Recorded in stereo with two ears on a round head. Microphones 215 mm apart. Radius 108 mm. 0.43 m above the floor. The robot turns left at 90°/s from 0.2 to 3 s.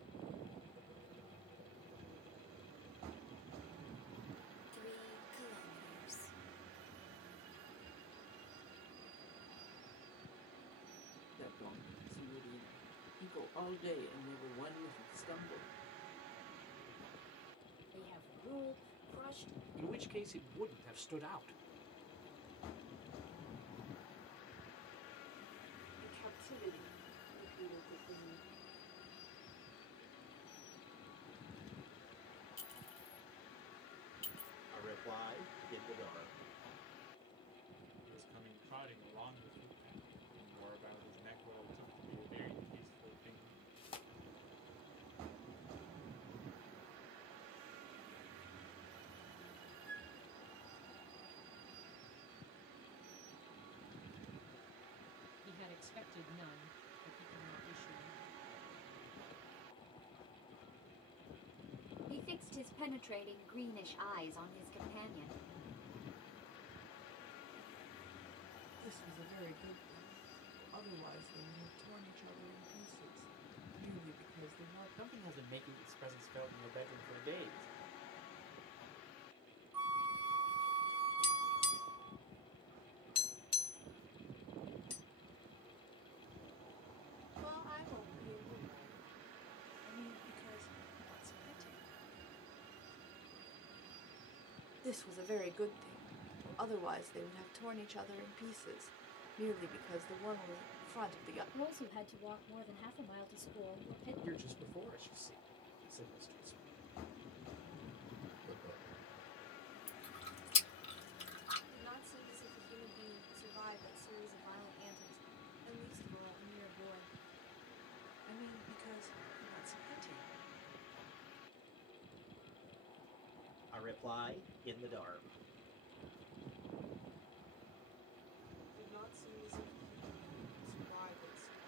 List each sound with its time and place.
4.7 s a woman speaking: 30° left (ahead or behind), 1.2 m
11.4 s a woman speaking: 25° left (ahead or behind), 0.9 m
17.9 s a man speaking: 25° left (ahead or behind), 1.6 m
19.8 s a man speaking: centre (ahead or behind), 0.7 m
26.0 s a woman speaking: 40° left (ahead or behind), 1.7 m
32.6 s a clink: 10° left (ahead or behind), 0.9 m
34.7 s a man speaking: 15° left (ahead or behind), 0.9 m
38.1 s a man speaking: 30° right (ahead or behind), 1.0 m
43.8 s tearing paper: 25° left (ahead or behind), 0.6 m
49.9 s a flute: 5° left (ahead or behind), 1.4 m
55.5 s a woman speaking: 25° right (ahead or behind), 1.2 m
62.1 s a woman speaking: 10° left (ahead or behind), 1.1 m
68.8 s a woman speaking: 35° right (ahead or behind), 0.9 m
75.0 s a man speaking: 10° right (ahead or behind), 0.9 m
79.7 s a flute: 5° right (ahead or behind), 1.9 m
81.2 s tapping: 20° left (ahead or behind), 1.1 m
87.4 s a woman speaking: 10° right (ahead or behind), 1.4 m
89.8 s a woman speaking: 5° left (ahead or behind), 1.3 m
94.8 s a woman speaking: centre (ahead or behind), 0.8 m
101.5 s a woman speaking: 25° left (ahead or behind), 1.0 m
104.2 s a man speaking: 10° right (ahead or behind), 1.0 m
108.4 s laughter: 20° right (ahead or behind), 1.0 m
109.9 s chewing: 25° left (ahead or behind), 1.1 m
111.7 s a woman speaking: 30° right (ahead or behind), 1.0 m
118.3 s a woman speaking: 40° left (ahead or behind), 1.3 m
123.7 s a man speaking: 10° left (ahead or behind), 1.1 m
128.8 s a woman speaking: 30° right (ahead or behind), 1.7 m